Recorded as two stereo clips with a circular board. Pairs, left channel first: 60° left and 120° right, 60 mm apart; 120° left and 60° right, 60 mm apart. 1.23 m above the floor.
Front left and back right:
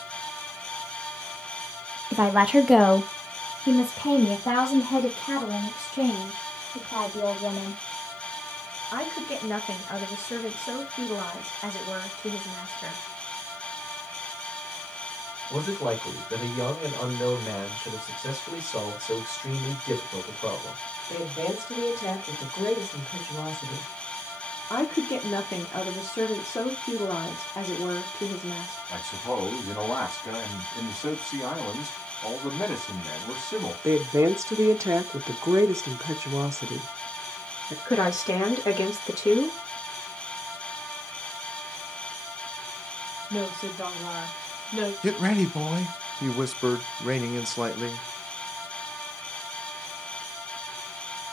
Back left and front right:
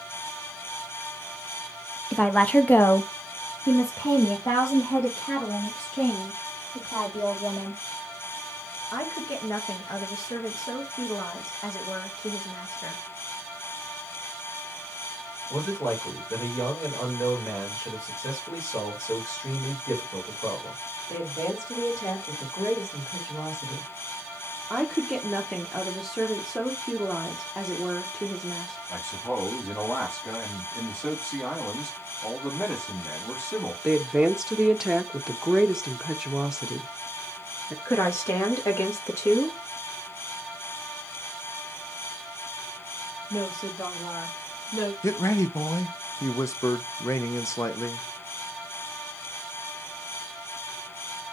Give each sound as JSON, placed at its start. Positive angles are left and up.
{"t": 2.1, "sound": "a woman speaking", "azimuth_deg": -160, "distance_m": 0.6}
{"t": 8.9, "sound": "a woman speaking", "azimuth_deg": 110, "distance_m": 1.2}
{"t": 15.5, "sound": "a man speaking", "azimuth_deg": 95, "distance_m": 2.5}
{"t": 21.1, "sound": "a woman speaking", "azimuth_deg": 90, "distance_m": 2.5}
{"t": 24.7, "sound": "a woman speaking", "azimuth_deg": 30, "distance_m": 0.8}
{"t": 28.9, "sound": "a man speaking", "azimuth_deg": 65, "distance_m": 2.5}
{"t": 33.8, "sound": "a woman speaking", "azimuth_deg": -140, "distance_m": 0.7}
{"t": 37.9, "sound": "a woman speaking", "azimuth_deg": 80, "distance_m": 1.3}
{"t": 43.3, "sound": "a woman speaking", "azimuth_deg": 130, "distance_m": 1.8}
{"t": 45.0, "sound": "a man speaking", "azimuth_deg": 150, "distance_m": 0.5}